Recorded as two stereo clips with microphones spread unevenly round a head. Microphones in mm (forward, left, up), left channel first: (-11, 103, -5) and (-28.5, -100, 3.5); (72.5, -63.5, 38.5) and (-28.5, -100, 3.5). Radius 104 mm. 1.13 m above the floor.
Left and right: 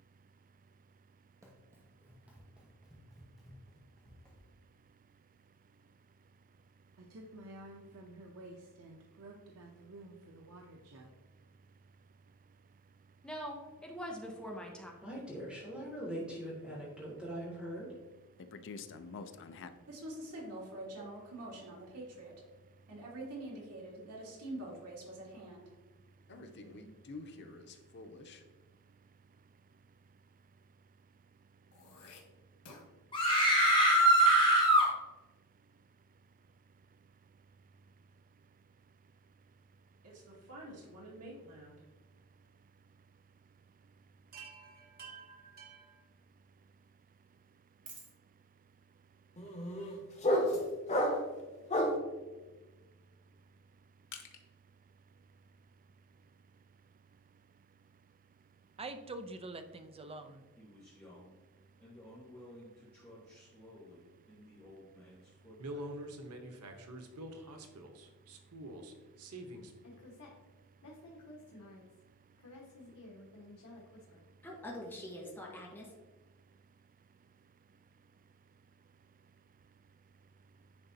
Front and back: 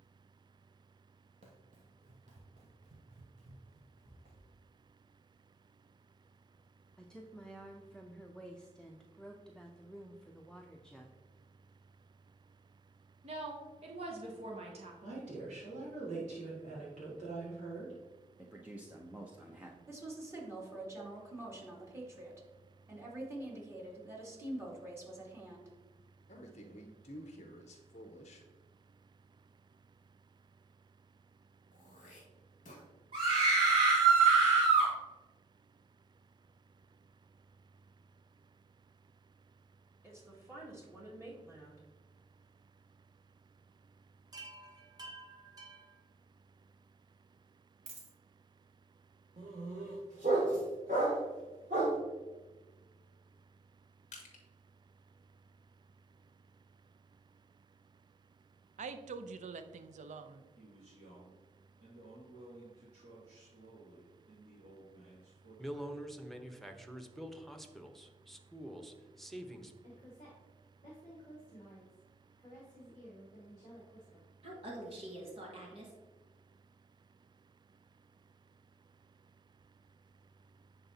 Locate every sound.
1.4 s running footsteps: 160° right, 1.4 m; by 4.5 s 170° left, 2.5 m
7.0 s a woman speaking: 65° right, 0.6 m
13.2 s a woman speaking: 170° left, 0.8 m
15.0 s a woman speaking: straight behind, 2 m
18.4 s a man speaking: 115° left, 0.5 m
19.9 s a woman speaking: 100° right, 2.5 m
26.3 s a man speaking: 60° left, 0.7 m
31.7 s throat clearing: 70° left, 1.4 m
33.1 s a scream: 150° left, 1.6 m
40.0 s a woman speaking: 100° right, 1.9 m
44.3 s a chime: 135° right, 1.1 m
47.9 s a dropped coin: 140° right, 1.6 m
49.4 s a dog barking: 140° left, 1.2 m
54.1 s crushing: 60° left, 0.9 m
58.8 s a woman speaking: 160° right, 0.5 m
60.5 s a man speaking: 165° left, 2 m
65.6 s a man speaking: 70° right, 1.0 m
69.8 s a woman speaking: 90° left, 1.4 m
74.4 s a woman speaking: 165° left, 1.4 m